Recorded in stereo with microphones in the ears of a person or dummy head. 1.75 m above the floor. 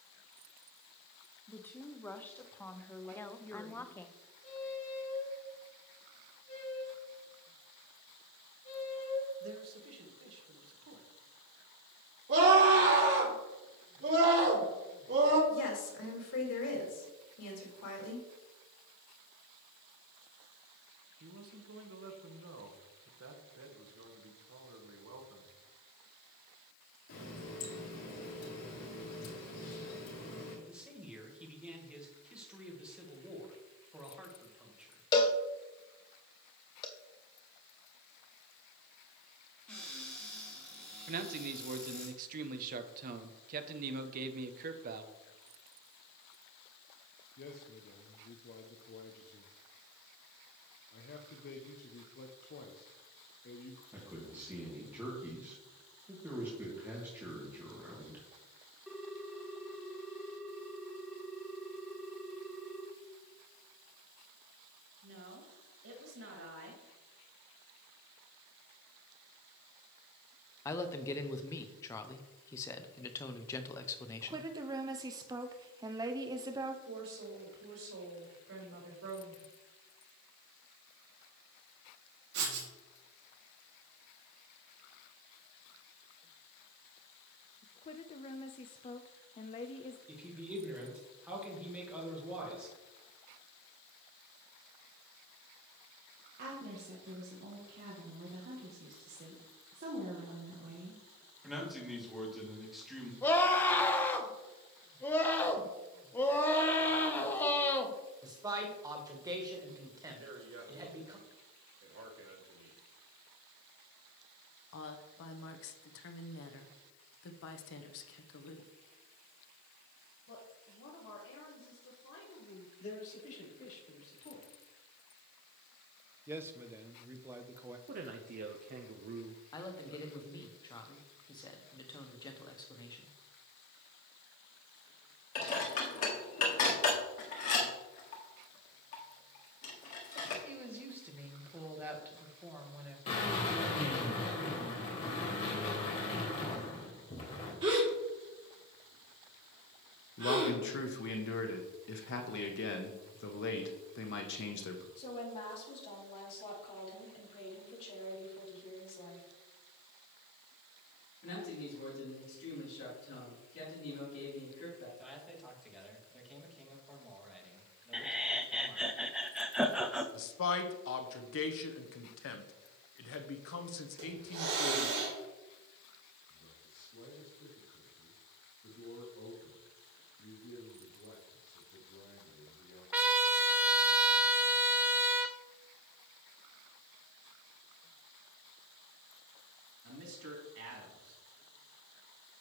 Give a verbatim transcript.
The two rushed upon her like no, fury. I'm walking. There is sufficient fish for their support. Ah! Ah! Ah! Yes, I am afraid there is, he answered quietly. He wasn't going to let them know that that bed was going to be tolerably welcome. The same year, he began his History of the Civil War for a Hartford publisher. Pronouncing these words in an extremely sharp tone, Captain Nemo gave me a curt bow. Yes, madame, replied the coadjutor. I have to beg you to reflect twice. And you... I couldn't see any turkeys, but there was good pasturage around. No, it was not I. I let them get in with me, Charlie, he said, in a tone of gentle explanation. Quitted the room as he spoke, and Lady Isabel... Poor soul, poor soul, grandmother groaned. Quitted the room as he spoke, and Lady Is... If he be ignorant, how can he make others wise? Agnes said there was an old cabin where the hunters used to sit, somewhere around that way. Pronouncing these words in an extreme... Ah! Ah! Ah! Despite objurgation and contempt, it had become... They hearken unto me. Awed by Mark's determined manner, the bystanders kept aloof. But one of our errands is to find you. There are sufficient fish for your support. Yes, madame, replied the coadjutor. What an ideal kangaroo. I let them get in with me, Charlie, he said, in a tone of gentle explanation. He was used to being pulled out to perform whenever... Long in truth we endured it, if haply again, though late, they might change their... So when Mass was done, Lancelot called him and prayed him for charity for to hear his life. Pronouncing these words in an extremely sharp tone, Captain Nemo gave me a curt bow. So as they talked together, there came a king of Cornwall riding. Despite objurgation and contempt, it had become since eighteen forty... Without the slightest difficulty, the door opened, revealing the blackness of the dragon of the outside. A Mister Adams.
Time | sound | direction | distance
1.5 | a woman speaking | 10° left (ahead or behind) | 0.7 m
3.1 | a woman speaking | 10° left (ahead or behind) | 0.6 m
4.4 | a squeak | 45° left (ahead or behind) | 4 m
9.4 | a man speaking | 80° right | 1.7 m
12.3 | a scream | 65° right (ahead or behind) | 4 m
15.5 | a woman speaking | 75° left (ahead or behind) | 3 m
21.2 | a man speaking | 70° right (ahead or behind) | 1.6 m
27.1 | a running tap | 75° left (ahead or behind) | 3 m
30.6 | a man speaking | 5° right (ahead or behind) | 1.6 m
35.1 | a cowbell | 20° left (ahead or behind) | 0.9 m
39.7 | a cupboard door | 5° left (ahead or behind) | 1.4 m
41.1 | a man speaking | 50° right (ahead or behind) | 0.8 m
47.4 | a man speaking | 50° left (ahead or behind) | 0.8 m
53.9 | a man speaking | 15° right (ahead or behind) | 2.0 m
58.9 | a ringtone | centre (ahead or behind) | 0.7 m
65.0 | a woman speaking | 65° right (ahead or behind) | 2.5 m
70.7 | a woman speaking | 15° left (ahead or behind) | 0.7 m
74.1 | a woman speaking | 20° right (ahead or behind) | 0.7 m
76.8 | a woman speaking | 80° right | 4.5 m
82.3 | writing | 65° right (ahead or behind) | 3.5 m
87.6 | a woman speaking | 30° left (ahead or behind) | 0.5 m
90.1 | a man speaking | 10° right (ahead or behind) | 1.6 m
96.4 | a woman speaking | 50° right (ahead or behind) | 1.6 m
101.4 | a man speaking | centre (ahead or behind) | 2.5 m
103.2 | a scream | 10° left (ahead or behind) | 1.2 m
108.2 | a man speaking | 15° right (ahead or behind) | 1.3 m
110.2 | a man speaking | 65° right (ahead or behind) | 1.8 m
114.7 | a woman speaking | 70° left (ahead or behind) | 1.0 m
120.3 | a woman speaking | 65° left (ahead or behind) | 1.9 m
122.8 | a man speaking | 45° left (ahead or behind) | 4.5 m
126.3 | a man speaking | 15° right (ahead or behind) | 0.7 m
127.9 | a man speaking | 50° right (ahead or behind) | 0.7 m
129.5 | a woman speaking | 20° left (ahead or behind) | 1.1 m
135.3 | dishes clattering | 40° left (ahead or behind) | 1.5 m
140.4 | a woman speaking | 10° right (ahead or behind) | 1.8 m
143.1 | a drill | 35° left (ahead or behind) | 2.5 m
147.6 | a gasp | 25° right (ahead or behind) | 1.6 m
150.2 | a man speaking | 60° left (ahead or behind) | 1.1 m
155.0 | a woman speaking | 35° left (ahead or behind) | 4.5 m
161.2 | a man speaking | 65° left (ahead or behind) | 4 m
165.0 | a man speaking | centre (ahead or behind) | 2.5 m
167.9 | laughter | 5° right (ahead or behind) | 0.5 m
170.1 | a man speaking | 70° left (ahead or behind) | 1.0 m
174.0 | a hiss | 55° right (ahead or behind) | 2.5 m
176.3 | a man speaking | 70° left (ahead or behind) | 3 m
182.9 | a trumpet | 10° right (ahead or behind) | 0.5 m
189.8 | a man speaking | 70° right (ahead or behind) | 3.5 m